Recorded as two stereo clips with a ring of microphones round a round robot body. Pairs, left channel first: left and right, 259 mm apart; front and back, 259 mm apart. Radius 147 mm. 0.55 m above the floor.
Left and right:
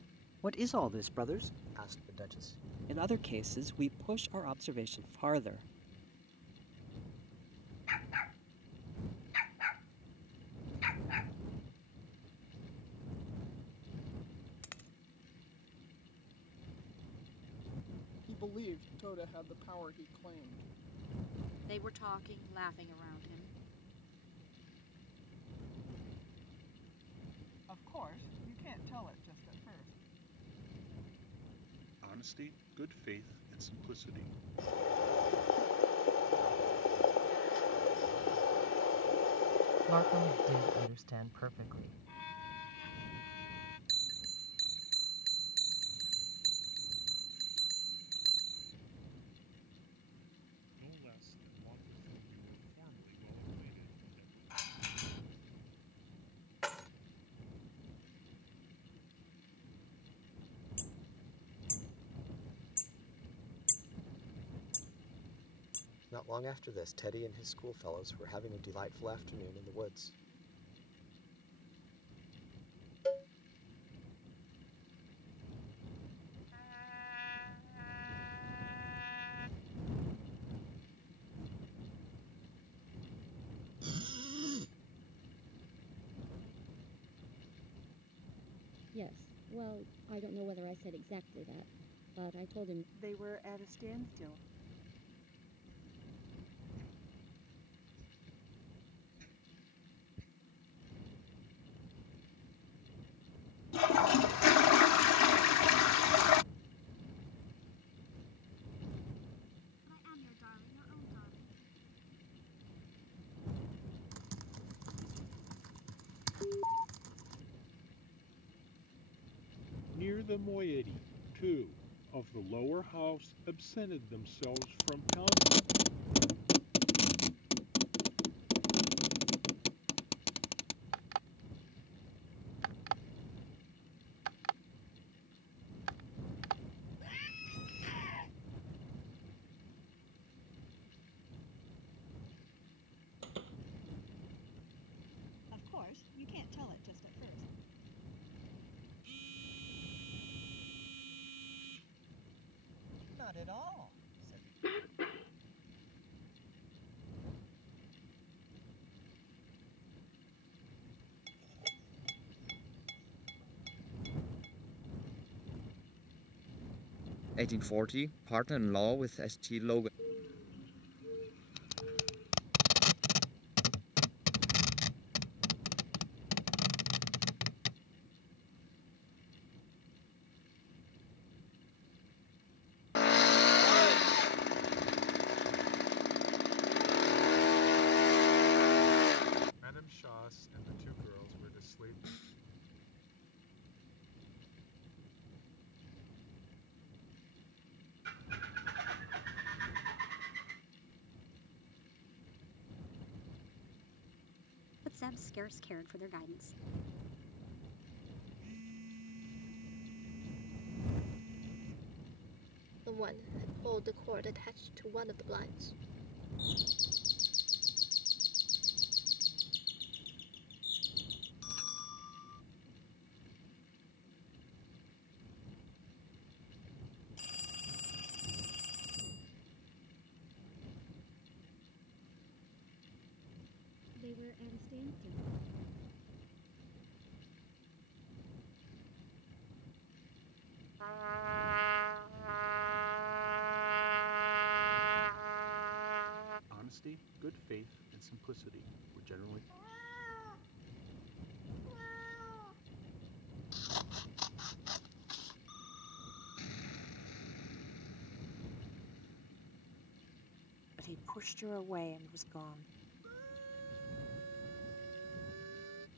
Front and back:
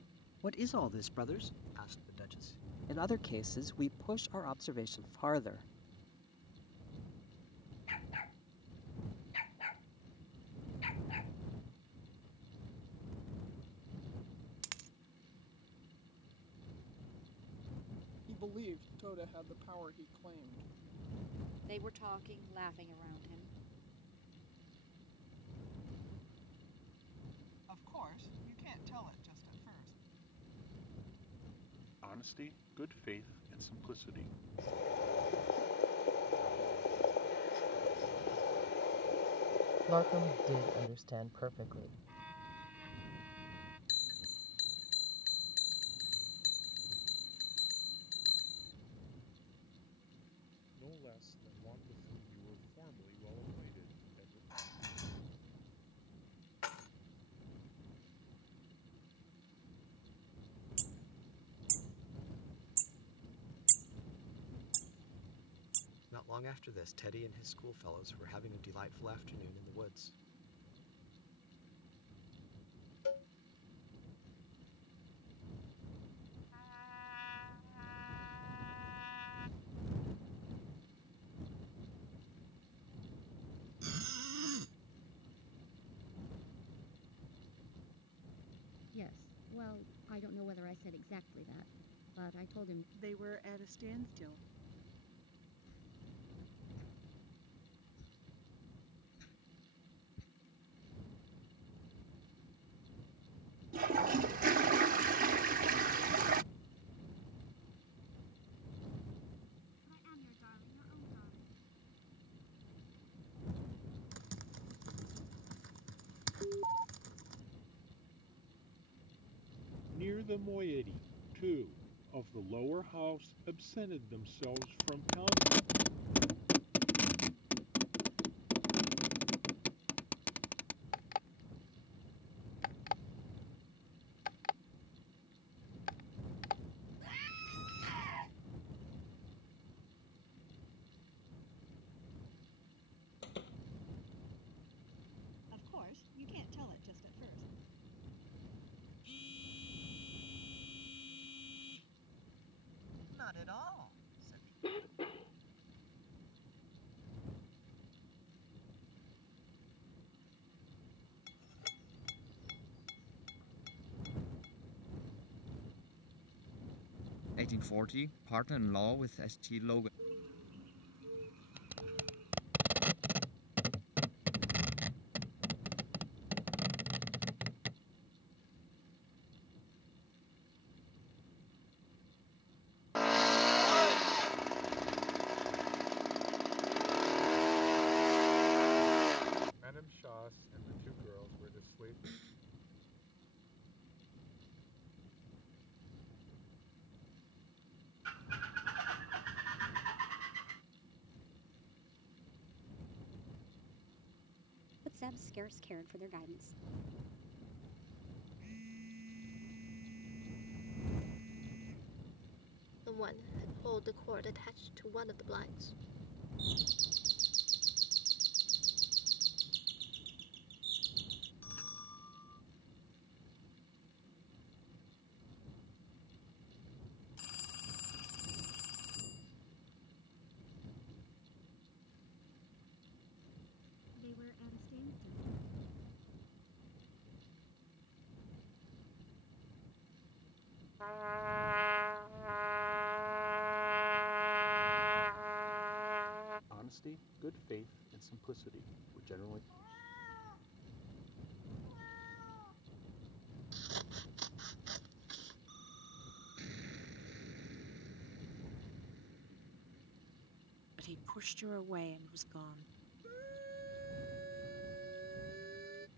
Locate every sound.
0.4 s a man speaking: 15° left; by 2.6 s 15° right
2.9 s a man speaking: 60° right
7.9 s a dog barking: 70° left
14.6 s a dropped coin: 175° left
18.3 s a woman speaking: 135° left
21.7 s a woman speaking: 125° left
27.7 s a woman speaking: 175° left
32.0 s a man speaking: 80° right
34.6 s boiling: 50° left
39.9 s a woman speaking: 110° right
42.1 s a violin: 95° left
43.9 s a bell: 35° right
50.8 s a man speaking: 75° right
54.5 s a rattle: 80° left
56.6 s keys jangling: straight ahead
60.8 s hammering: 175° left
66.1 s a man speaking: 15° left
73.0 s a cowbell: 5° left
76.5 s a trumpet: 40° left
83.8 s a zipper: 165° right
88.9 s a woman speaking: 20° right
92.9 s a woman speaking: 165° right
95.7 s a whoosh: 30° right
103.7 s a toilet flushing: 120° left
109.9 s a woman speaking: 50° left
114.1 s typing on a keyboard: 140° right
116.4 s an alarm: 150° left
119.9 s a man speaking: 135° left
124.4 s tape being pulled: 75° left
130.9 s an alarm clock: 60° right
137.0 s a scream: 155° left
143.2 s a door slam: 50° right
145.5 s a woman speaking: 135° left
149.0 s a phone buzzing: 70° right
153.1 s a man speaking: 160° right
154.6 s a cough: 70° left
161.3 s a clink: 25° right
167.4 s a man speaking: straight ahead
170.0 s a bird: 145° left
171.6 s tape being pulled: 95° left
182.9 s a drill: 90° left
189.6 s a man speaking: 95° left
192.0 s a snare drum: 125° left
198.1 s a squeak: 145° right
204.8 s a woman speaking: 125° left
208.4 s a phone buzzing: 125° right
212.9 s a woman speaking: 40° right
216.4 s a doorbell: 150° left
221.4 s a bell: 85° left
227.2 s a phone ringing: 30° left
233.9 s a woman speaking: 30° right
240.8 s a trumpet: 100° right
246.5 s a man speaking: 75° right
249.5 s a cat meowing: straight ahead
253.5 s scissors: 125° left
255.5 s an explosion: 125° left
260.8 s a woman speaking: 170° left
263.0 s a scream: 125° right